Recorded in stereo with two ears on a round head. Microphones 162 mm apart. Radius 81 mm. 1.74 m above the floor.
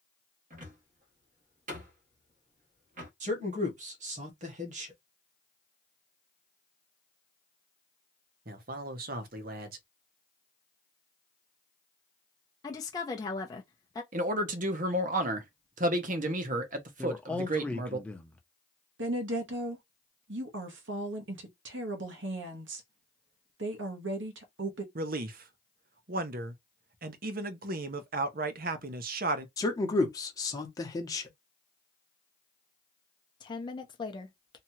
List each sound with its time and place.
0.5 s a cupboard door: 45° right (ahead or behind), 1.4 m
3.2 s a man speaking: 45° right (ahead or behind), 1.3 m
8.4 s a man speaking: 50° right (ahead or behind), 0.8 m
12.6 s a woman speaking: 20° left (ahead or behind), 0.5 m
14.1 s a man speaking: 45° right (ahead or behind), 0.7 m
17.0 s a man speaking: 5° left (ahead or behind), 0.7 m
19.0 s a woman speaking: 70° right (ahead or behind), 0.9 m
24.9 s a man speaking: 50° right (ahead or behind), 0.6 m
29.6 s a man speaking: 20° left (ahead or behind), 0.9 m
33.4 s a woman speaking: 25° left (ahead or behind), 0.7 m